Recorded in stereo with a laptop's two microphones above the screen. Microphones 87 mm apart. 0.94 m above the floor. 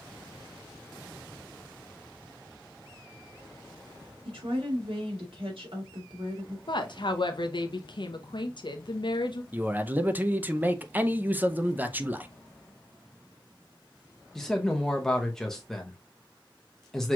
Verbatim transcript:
He tried in vain to catch up the thread of her. But, however, they became acquainted. The marriage... You are at liberty to make any use of them that you like. He said no more about it just then. As they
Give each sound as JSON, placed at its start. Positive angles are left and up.
{"t": 4.2, "sound": "a woman speaking", "side_deg": -80, "distance_m": 2.0}
{"t": 6.7, "sound": "a woman speaking", "side_deg": 60, "distance_m": 0.8}
{"t": 9.5, "sound": "a man speaking", "side_deg": -20, "distance_m": 0.5}
{"t": 14.3, "sound": "a man speaking", "side_deg": 5, "distance_m": 0.8}